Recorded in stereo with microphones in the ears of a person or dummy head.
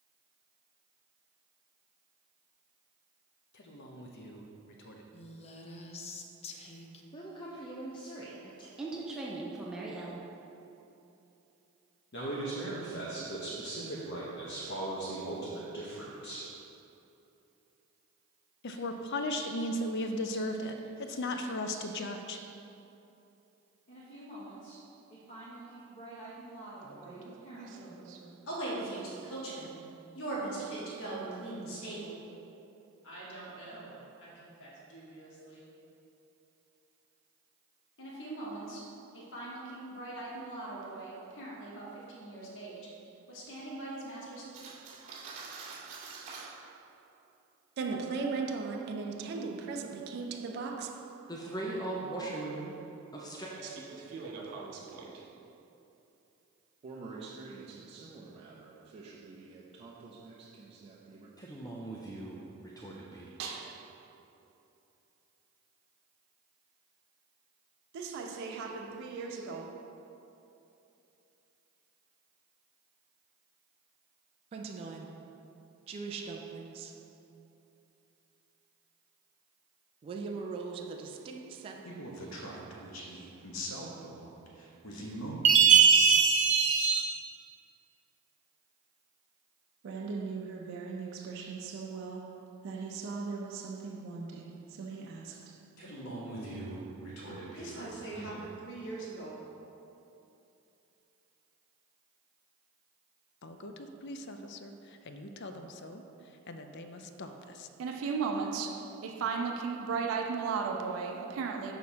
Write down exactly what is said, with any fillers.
Let us take. We'll come for you in Missouri. Into training for Mary Ellen. Now it is manifest that specific likeness follows the ultimate difference. If we're punished, it means that we have deserved it. It's not for us to judge. In a few moments, a fine-looking, bright-eyed mulatto boy with parents away with you to the coachman. You're best fit to go and clean the stable. I don't know, I confess dubiously. In a few moments, a fine-looking, bright-eyed mulatto boy, apparently about fifteen years of age, was standing by his master's... Then the play went on, and an attendant presently came to the box. The frail old washerwoman of Stratton speak with feeling upon this point. Former experience in a similar matter of official duty had taught those Mexicans that they were... Get along with you, retorted B. This, I say, happened three years ago. Twenty-nine. Jewish dumplings. William arose with a distinct sense. People of the tribe to which he himself belonged were the Mo. Brandon knew her varying expressions so well that he saw there was something wanting, so he asked. Get along with you, retorted This, I say, happened three years ago. I'll go to the police officer, and you tell them so, and that they must stop this. In a few moments, a fine-looking, bright-eyed mulatto boy, apparently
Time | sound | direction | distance
3.5 | a man speaking | 65° left (ahead or behind) | 0.8 m
5.1 | a woman speaking | 30° left (ahead or behind) | 0.8 m
7.1 | a woman speaking | 25° left (ahead or behind) | 0.6 m
8.8 | a woman speaking | 5° right (ahead or behind) | 0.6 m
12.1 | a man speaking | 60° left (ahead or behind) | 0.9 m
18.6 | a woman speaking | 60° left (ahead or behind) | 0.5 m
23.9 | a woman speaking | 45° left (ahead or behind) | 1.3 m
26.8 | a woman speaking | 45° right (ahead or behind) | 1.5 m
28.5 | a woman speaking | 70° left (ahead or behind) | 2.5 m
33.0 | a woman speaking | 70° left (ahead or behind) | 2.5 m
38.0 | a woman speaking | 65° left (ahead or behind) | 1.7 m
44.5 | cutlery clinking | 45° right (ahead or behind) | 2 m
47.8 | a woman speaking | 55° right (ahead or behind) | 0.9 m
51.3 | a woman speaking | 20° left (ahead or behind) | 0.7 m
53.6 | a man speaking | 60° right (ahead or behind) | 2 m
56.8 | a man speaking | 30° right (ahead or behind) | 0.7 m
61.4 | a man speaking | 20° left (ahead or behind) | 0.5 m
63.4 | a snare drum | 85° right | 1.1 m
67.9 | a woman speaking | 65° right (ahead or behind) | 1.0 m
74.5 | a woman speaking | 30° right (ahead or behind) | 0.6 m
80.0 | a woman speaking | 30° right (ahead or behind) | 0.6 m
81.8 | a man speaking | 80° left | 1.1 m
85.5 | a chime | 35° right (ahead or behind) | 0.7 m
89.8 | a woman speaking | 65° right (ahead or behind) | 0.8 m
95.8 | a man speaking | 85° left | 2.5 m
97.6 | a woman speaking | 65° left (ahead or behind) | 1.5 m
103.4 | a woman speaking | 60° left (ahead or behind) | 0.5 m
107.8 | a woman speaking | 85° right | 0.9 m